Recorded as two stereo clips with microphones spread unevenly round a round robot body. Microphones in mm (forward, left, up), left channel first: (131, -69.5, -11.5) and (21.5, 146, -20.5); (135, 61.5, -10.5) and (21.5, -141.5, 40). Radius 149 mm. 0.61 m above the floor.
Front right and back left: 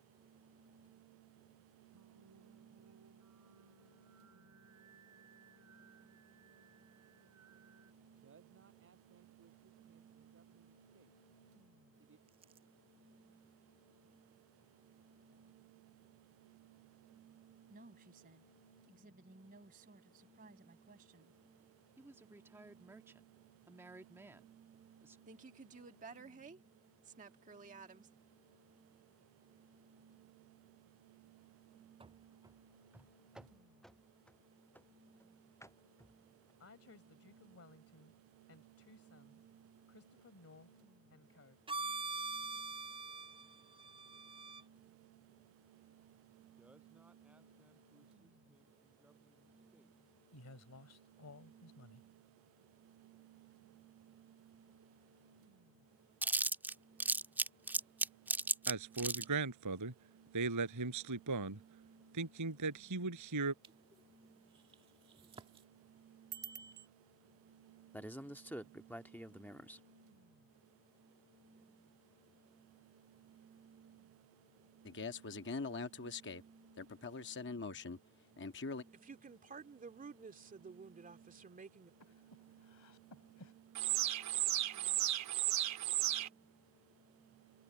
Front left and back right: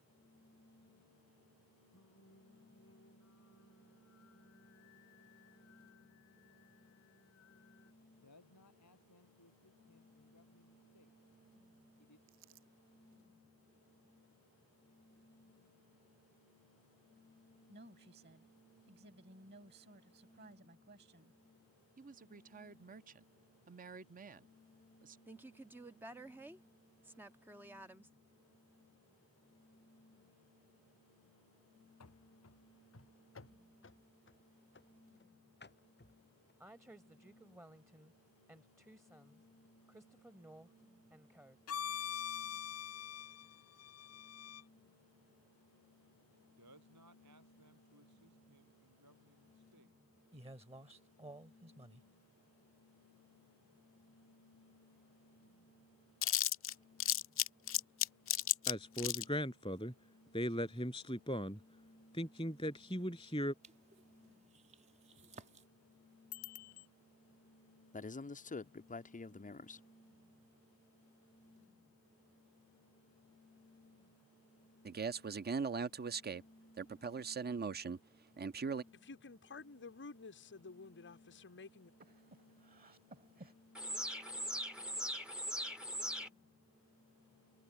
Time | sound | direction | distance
1.9 | singing | 110° left | ?
8.0 | a man speaking | 85° left | ?
12.3 | crumpling | 170° right | ?
17.7 | a woman speaking | straight behind | ?
22.0 | a woman speaking | 170° right | ?
25.3 | a woman speaking | 145° left | ?
32.0 | running footsteps | 50° left | ?
36.6 | a woman speaking | 35° right | ?
41.7 | a violin | 50° left | ?
46.3 | a man speaking | 155° right | ?
50.3 | a man speaking | 50° right | ?
56.2 | chewing | 35° left | ?
58.7 | a man speaking | 135° left | ?
63.6 | crushing | 175° left | ?
66.3 | a bicycle bell | 75° left | ?
67.9 | a man speaking | 20° left | ?
74.8 | a man speaking | 75° right | ?
78.9 | a woman speaking | 70° left | ?
82.0 | breathing | 65° right | ?
83.8 | an alarm | 150° left | ?